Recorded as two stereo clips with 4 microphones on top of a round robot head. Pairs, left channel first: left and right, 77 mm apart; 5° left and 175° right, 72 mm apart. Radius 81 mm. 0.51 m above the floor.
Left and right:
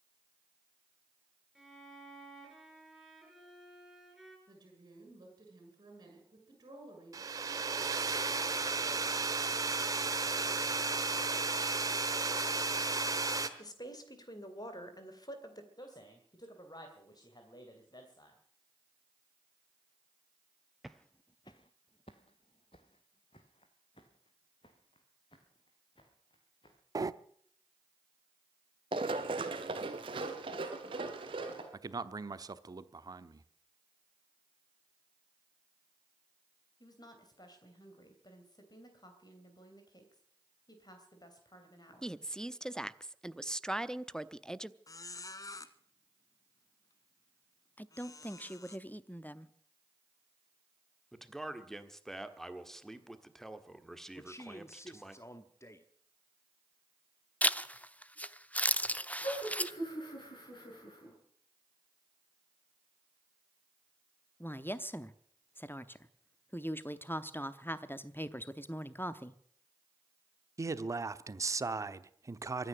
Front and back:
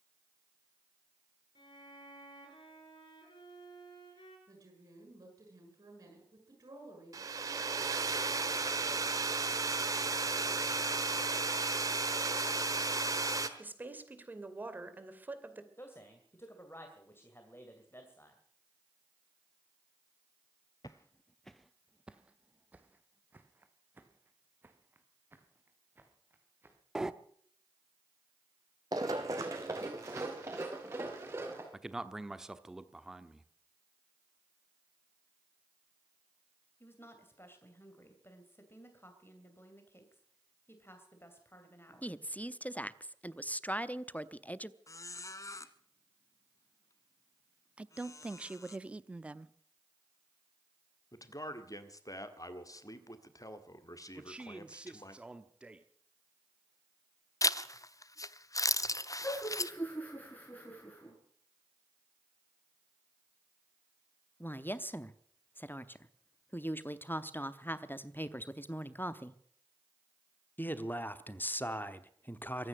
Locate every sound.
1.6 s a violin: straight ahead, 6 m
4.5 s a woman speaking: 135° right, 7.5 m
7.1 s a hair dryer: 135° right, 1.1 m
13.6 s a woman speaking: 125° left, 2.5 m
15.8 s a man speaking: 60° left, 2.5 m
20.8 s footsteps: straight ahead, 0.5 m; by 26.8 s 125° left, 4 m
26.9 s breathing: 95° right, 0.7 m
28.9 s running footsteps: 125° right, 0.9 m; by 31.6 s 115° right, 5 m
31.7 s a man speaking: 95° right, 1.1 m
36.8 s a woman speaking: 60° left, 3 m
42.0 s a woman speaking: 20° left, 0.8 m
44.9 s a squeak: 45° left, 0.9 m
47.8 s a woman speaking: 135° left, 0.7 m
51.1 s a man speaking: 5° left, 1.8 m
54.1 s a man speaking: 120° left, 1.1 m
57.4 s a zipper: 20° left, 0.9 m
59.2 s laughter: 70° left, 6 m
64.4 s a woman speaking: 45° left, 0.8 m
70.6 s a man speaking: 55° right, 1.0 m